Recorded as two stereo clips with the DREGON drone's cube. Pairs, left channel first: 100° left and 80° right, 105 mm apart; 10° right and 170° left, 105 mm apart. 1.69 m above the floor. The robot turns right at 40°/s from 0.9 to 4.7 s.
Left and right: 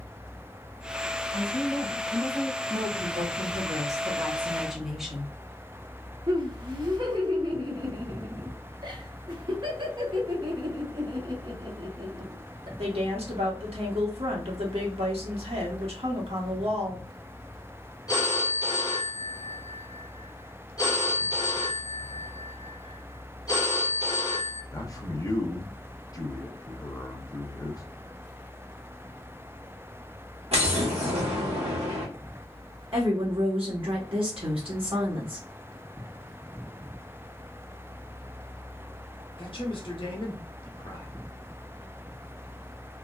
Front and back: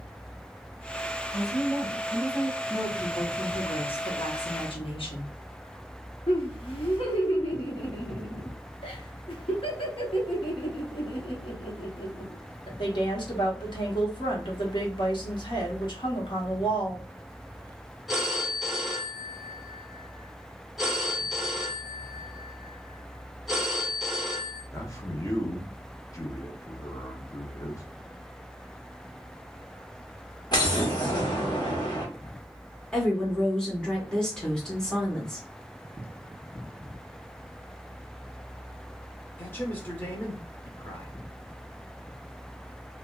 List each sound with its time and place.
1.3 s a woman speaking: 165° left, 2.0 m; by 2.6 s 145° right, 2.0 m
2.7 s a woman speaking: 75° right, 1.0 m; by 5.3 s 5° left, 1.0 m
6.3 s laughter: 35° right, 1.0 m
12.8 s a woman speaking: 55° right, 1.2 m
18.1 s a phone ringing: 80° left, 1.0 m
24.7 s a man speaking: 45° left, 0.8 m
30.5 s an explosion: 60° right, 1.3 m
32.9 s a woman speaking: 95° right, 0.9 m
39.4 s a man speaking: 60° left, 1.2 m